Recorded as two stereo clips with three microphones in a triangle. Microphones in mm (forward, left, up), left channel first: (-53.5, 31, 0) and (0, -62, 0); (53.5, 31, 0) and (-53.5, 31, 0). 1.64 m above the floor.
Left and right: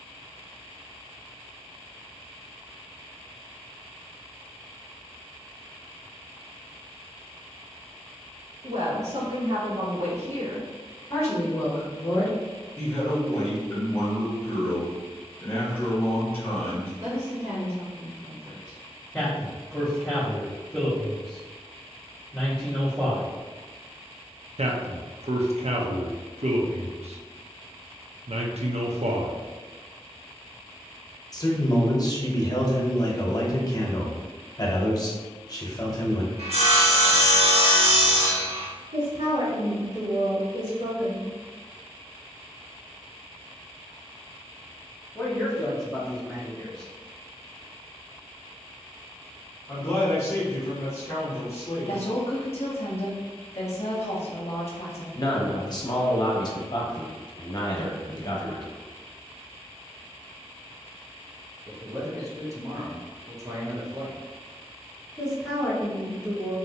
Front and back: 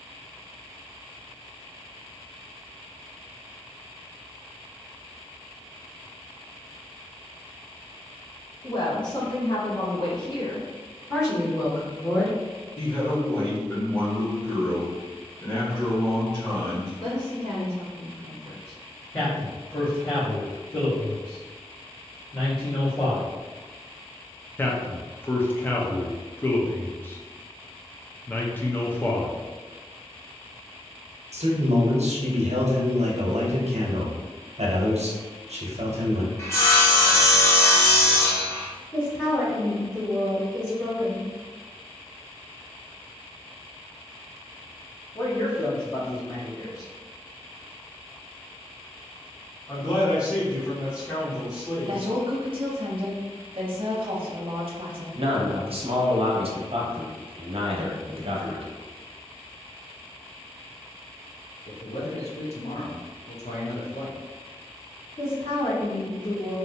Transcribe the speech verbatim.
Well, something happened on the way here. Partially welcome, Lord. He had a wife and one little girl, and after a long time, Let us look at it from the comfort. Captain, first Cavalry, Philippines, nineteen oh five. Captain, first Cavalry, Philippines, nineteen oh five. Certain moments she beheld him like a lighted candle. At others, she felt him limp. His power in the world is growing. What are your feelings about those man-eaters? I'm glad I saved you from that scoundrel's slaves. Let all cook until tender, then serve hot on a large platter. None of the small lobbies took pot food, and neither of the government. If the weather gets good tomorrow, we'll try another flight. His power in the world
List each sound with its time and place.
8.6 s a woman speaking: 45° right, 1.0 m
11.1 s a woman speaking: 60° left, 0.9 m
12.8 s a man speaking: 55° left, 1.6 m
17.0 s a woman speaking: straight ahead, 1.7 m
19.1 s a man speaking: 35° left, 1.4 m
24.6 s a man speaking: 70° right, 0.6 m
31.3 s a man speaking: 175° left, 0.8 m
36.4 s sawing: 65° right, 0.9 m
38.9 s a woman speaking: 80° right, 1.5 m
45.1 s a man speaking: 40° left, 0.8 m
49.7 s a man speaking: 55° left, 0.8 m
51.9 s a woman speaking: 145° left, 0.7 m
55.1 s a man speaking: 165° left, 0.9 m
61.7 s a man speaking: straight ahead, 0.9 m
65.2 s a woman speaking: 25° left, 1.4 m